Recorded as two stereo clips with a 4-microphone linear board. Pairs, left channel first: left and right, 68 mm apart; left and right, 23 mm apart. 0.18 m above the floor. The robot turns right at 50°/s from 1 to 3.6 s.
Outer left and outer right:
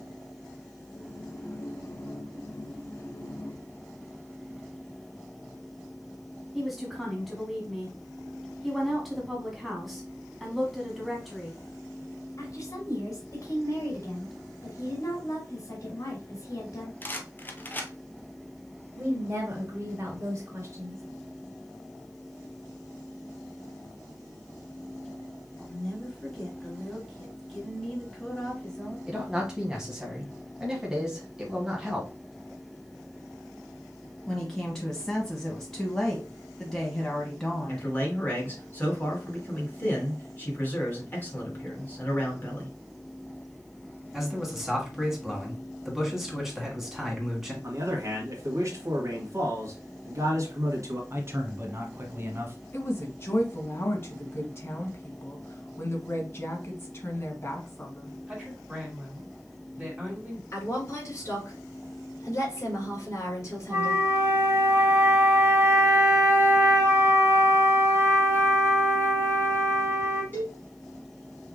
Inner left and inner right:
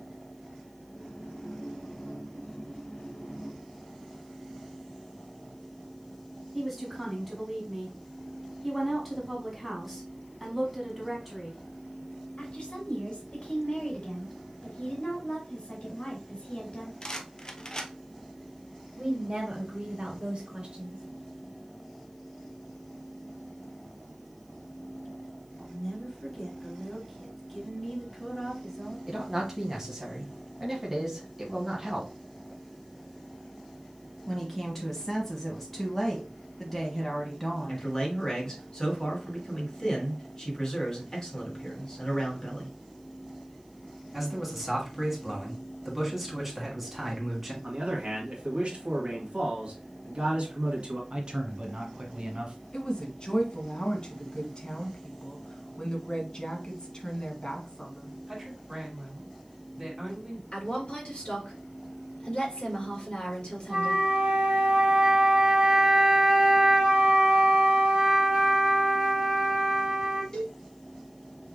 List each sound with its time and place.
6.5 s a woman speaking: centre (ahead or behind), 1.1 m
12.4 s a woman speaking: 45° left (ahead or behind), 2 m
17.0 s a rattle: 30° left (ahead or behind), 0.9 m
18.9 s a woman speaking: 45° right (ahead or behind), 2.5 m
25.6 s a woman speaking: 10° left (ahead or behind), 2.5 m
29.1 s a man speaking: 10° right (ahead or behind), 1.2 m
34.3 s a woman speaking: 10° left (ahead or behind), 1.1 m
37.7 s a man speaking: 30° left (ahead or behind), 2.5 m
44.1 s a man speaking: 5° right (ahead or behind), 1.8 m
47.6 s a man speaking: 50° right (ahead or behind), 2 m
51.1 s a man speaking: 40° right (ahead or behind), 1.3 m
52.7 s a woman speaking: 35° left (ahead or behind), 1.5 m
58.3 s a woman speaking: 20° right (ahead or behind), 2.5 m
60.5 s a woman speaking: 45° left (ahead or behind), 3 m
63.7 s a flute: 35° right (ahead or behind), 1.8 m
70.3 s a cowbell: 25° left (ahead or behind), 2.5 m